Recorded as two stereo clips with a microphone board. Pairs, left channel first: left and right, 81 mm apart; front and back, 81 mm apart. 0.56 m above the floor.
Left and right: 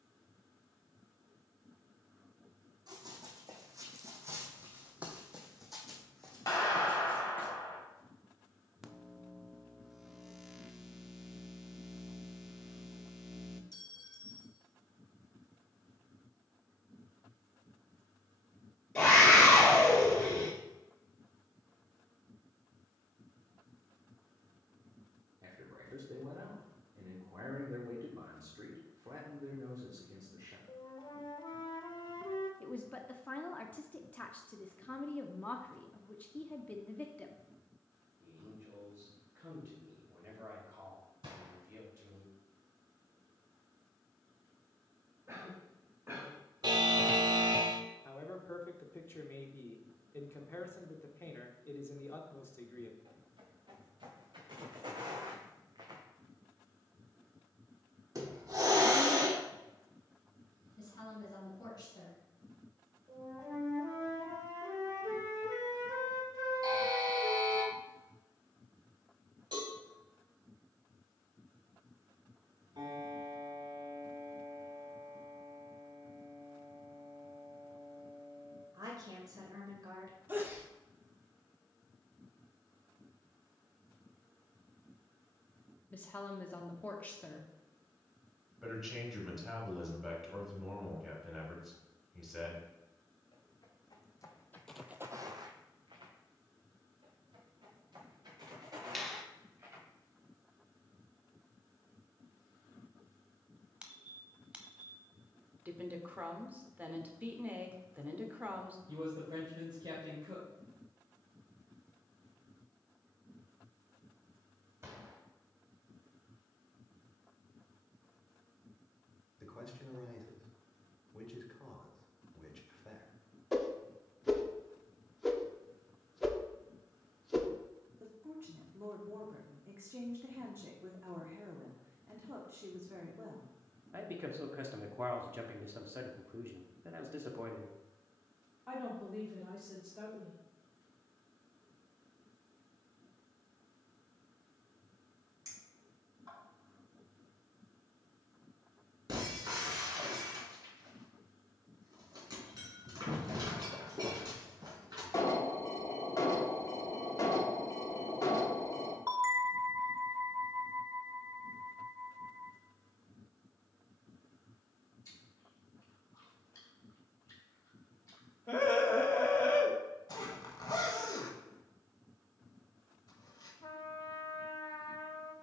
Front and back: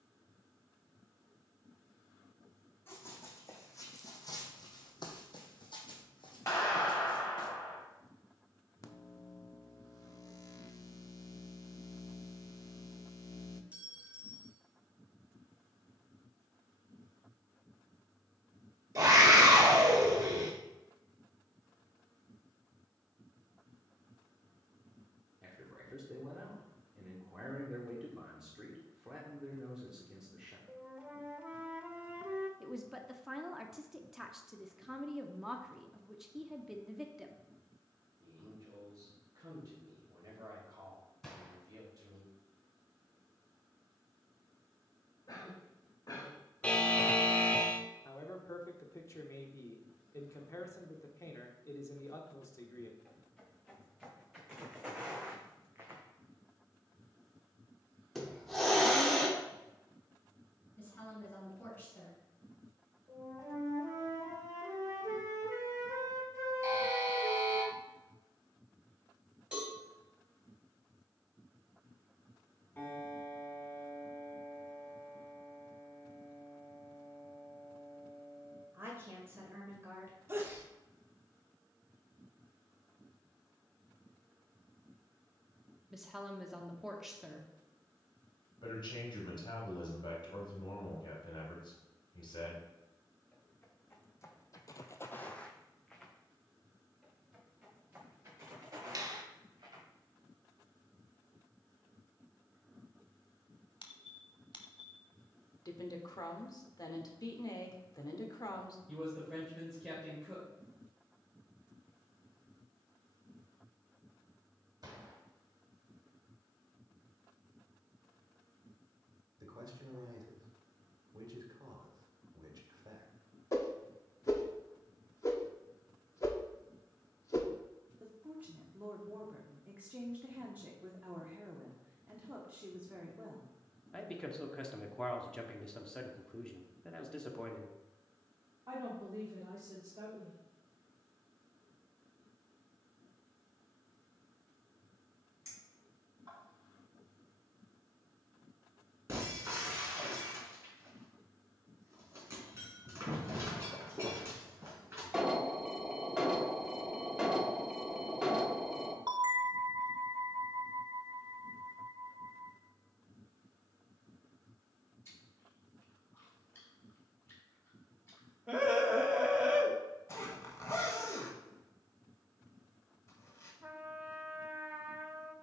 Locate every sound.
2.9 s running footsteps: 60° right, 2 m; by 7.5 s 25° left, 2.5 m
6.5 s a clap: 45° left, 3 m
8.8 s a microwave: 10° right, 0.6 m
13.7 s a clink: 110° left, 0.8 m
18.9 s a scream: 155° left, 1.2 m
25.4 s a man speaking: 100° right, 1.2 m
30.7 s a flute: 110° left, 0.7 m
32.6 s a woman speaking: 105° left, 0.6 m
38.2 s a man speaking: 145° right, 3.5 m
41.2 s a gunshot: 90° right, 3 m
45.3 s a cough: 30° right, 2 m
46.6 s a buzzer: 75° right, 0.7 m
48.0 s a man speaking: 40° left, 1.0 m
53.0 s footsteps: 85° right, 2.5 m; by 56.0 s 120° right, 1.6 m
58.1 s a hiss: 85° right, 1.6 m
60.8 s a woman speaking: 60° left, 3.5 m
63.1 s a flute: 130° right, 3.5 m
66.6 s a buzzer: 125° right, 1.5 m
69.5 s a cowbell: 105° right, 3.5 m
72.8 s a piano: 65° right, 2 m
78.7 s a woman speaking: 125° right, 2 m
80.3 s a sneeze: 140° right, 1.4 m
85.9 s a woman speaking: 100° left, 0.9 m
88.6 s a man speaking: straight ahead, 3 m
93.3 s footsteps: 65° left, 2.5 m; by 96.2 s 90° right, 2 m
97.0 s footsteps: 95° right, 3 m; by 99.9 s 150° right, 4 m
99.0 s a finger snap: straight behind, 0.8 m
103.8 s a squeak: 15° right, 0.8 m
105.7 s a woman speaking: 25° right, 1.2 m
108.9 s a man speaking: 90° right, 2.5 m
114.8 s a gunshot: 145° right, 2.5 m
119.4 s a man speaking: 175° left, 1.5 m
123.5 s a whoosh: straight ahead, 0.8 m
128.0 s a woman speaking: 120° right, 1.0 m
133.9 s a man speaking: 70° right, 1.1 m
138.7 s a woman speaking: 170° right, 1.6 m
145.4 s a clink: 130° right, 4 m
149.1 s breaking glass: 125° right, 2.5 m
155.1 s an alarm: 105° left, 0.9 m
159.1 s a bell: 145° right, 0.5 m
165.1 s chewing: 50° left, 2 m
168.5 s a scream: 120° left, 0.9 m
170.1 s a zipper: 55° left, 1.4 m
173.6 s a trumpet: 110° left, 0.8 m